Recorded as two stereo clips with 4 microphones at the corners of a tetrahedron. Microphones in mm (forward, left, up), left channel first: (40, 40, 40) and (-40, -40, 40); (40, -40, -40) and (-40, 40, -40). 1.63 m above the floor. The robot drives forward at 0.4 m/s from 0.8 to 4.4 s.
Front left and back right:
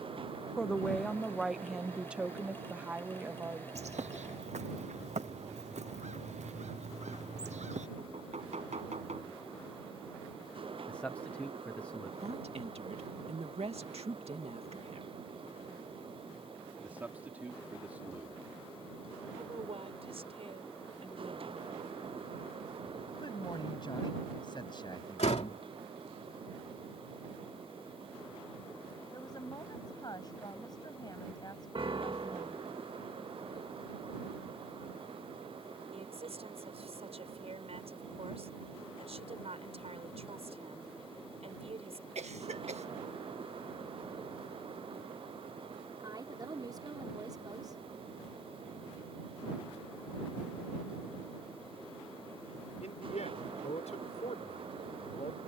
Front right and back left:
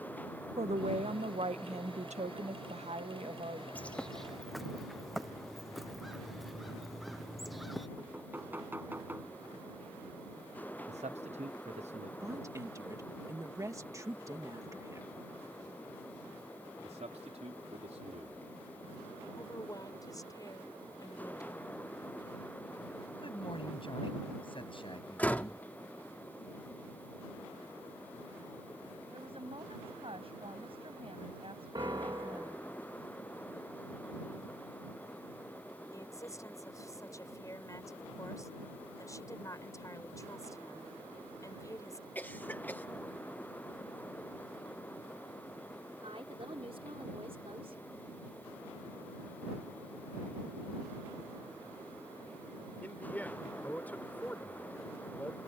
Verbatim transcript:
For the way on the right hand betokeneth the highway of art. A substitute for the sword. Gaunt entered, and the rest trooped in after him. A substitute for the sword. Ever wagged his tail and went on. Good morning, Johnny, said the shaggy man. There was a moment's hush while Mister Hammond asked what was known. The existence of such a fear meant, of course, that she did not entirely trust him, and viewed his Hi, the little moose girl in boy's clothes. In the end, though it took fortnight, the blood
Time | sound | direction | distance
0.6 | a woman speaking | 125° left | ?
3.8 | a bird | 120° right | ?
8.0 | knocking | 150° right | ?
10.9 | a man speaking | 125° left | ?
12.2 | a woman speaking | 165° right | ?
16.8 | a man speaking | 150° left | ?
19.4 | a woman speaking | 105° right | ?
23.1 | a man speaking | 5° right | ?
25.2 | a door slam | 30° left | ?
29.1 | a woman speaking | 100° left | ?
31.8 | a piano | 175° right | ?
35.9 | a woman speaking | 105° right | ?
42.1 | a cough | 120° right | ?
46.0 | a woman speaking | 170° left | ?
52.8 | a man speaking | 30° left | ?